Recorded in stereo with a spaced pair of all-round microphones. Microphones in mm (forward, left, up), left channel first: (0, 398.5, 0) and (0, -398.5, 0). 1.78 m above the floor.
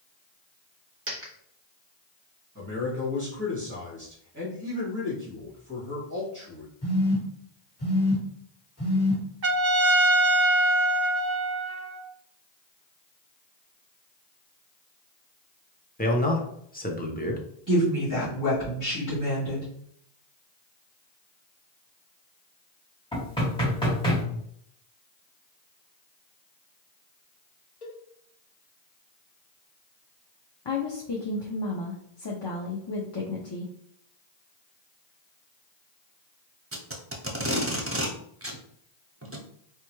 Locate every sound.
1.1 s a dropped coin: 15° right (ahead or behind), 1.7 m
2.5 s a man speaking: 20° right (ahead or behind), 1.7 m
6.8 s a phone buzzing: 15° left (ahead or behind), 1.6 m
9.4 s a trumpet: 60° right (ahead or behind), 0.7 m
16.0 s a man speaking: 10° left (ahead or behind), 0.6 m
17.7 s a woman speaking: 20° right (ahead or behind), 2 m
23.1 s knocking: 5° left (ahead or behind), 1.6 m
27.8 s a cowbell: 55° left (ahead or behind), 0.9 m
30.6 s a woman speaking: 35° left (ahead or behind), 0.5 m
36.7 s tape being pulled: 20° right (ahead or behind), 0.6 m